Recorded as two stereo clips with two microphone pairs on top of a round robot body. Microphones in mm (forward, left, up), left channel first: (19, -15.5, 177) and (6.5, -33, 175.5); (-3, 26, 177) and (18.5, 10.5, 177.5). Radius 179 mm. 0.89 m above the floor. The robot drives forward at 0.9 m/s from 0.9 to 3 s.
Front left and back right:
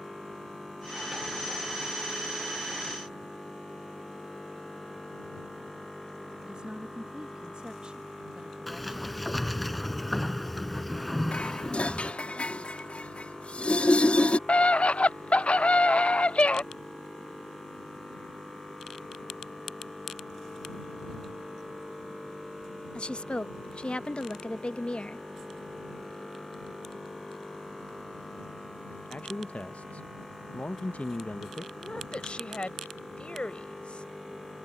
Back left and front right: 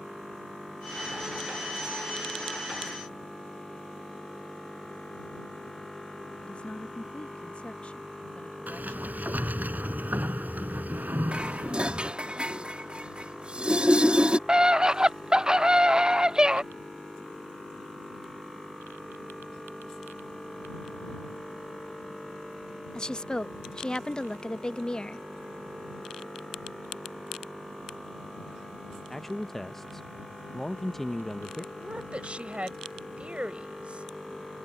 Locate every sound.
6.4 s a woman speaking: 175° right
8.7 s a sliding door: 35° right
11.3 s dishes clattering: 15° left
14.5 s a scream: 25° left
22.9 s a woman speaking: 90° left
29.1 s a man speaking: 65° left
31.8 s a woman speaking: 10° left